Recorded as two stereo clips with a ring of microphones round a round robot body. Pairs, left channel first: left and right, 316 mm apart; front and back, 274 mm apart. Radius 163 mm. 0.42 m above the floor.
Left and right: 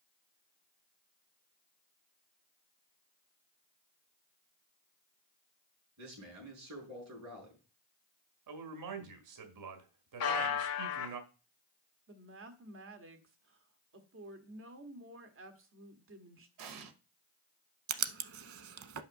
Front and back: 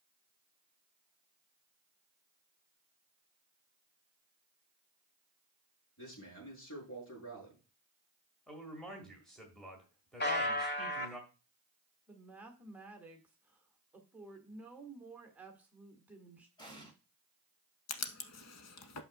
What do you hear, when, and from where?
6.0 s a man speaking: 50° right, 5 m
8.5 s a man speaking: 90° right, 1.8 m
10.2 s a buzzer: 50° left, 1.5 m
12.1 s a woman speaking: 100° right, 1.5 m
16.6 s an explosion: 75° right, 1.1 m
17.9 s writing: 45° right, 0.6 m